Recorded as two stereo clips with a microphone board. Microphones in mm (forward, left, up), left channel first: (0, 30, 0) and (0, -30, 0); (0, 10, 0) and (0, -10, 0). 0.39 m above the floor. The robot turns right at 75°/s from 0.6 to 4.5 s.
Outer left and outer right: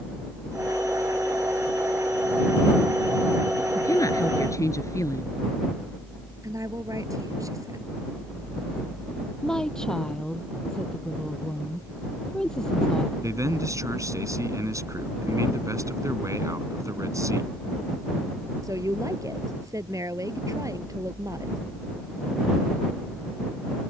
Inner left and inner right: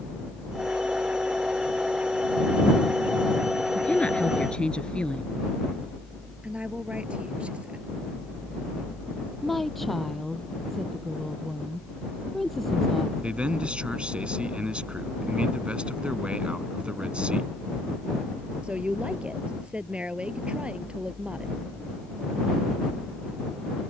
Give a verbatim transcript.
I cannot help your change of feeling. And I will write to you, she said. My child, said the good old woman, princesses often... They then discharged Stacy and his crew and made the best of their way out of the Red Sea. So you like it, said Merriwig, trying to look modest.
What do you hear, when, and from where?
3.8 s a woman speaking: 60° left; by 5.4 s 115° left
6.4 s a woman speaking: 75° right (ahead or behind)
9.4 s a woman speaking: 10° left (ahead or behind)
13.2 s a man speaking: 65° right (ahead or behind)
18.6 s a woman speaking: 70° right (ahead or behind)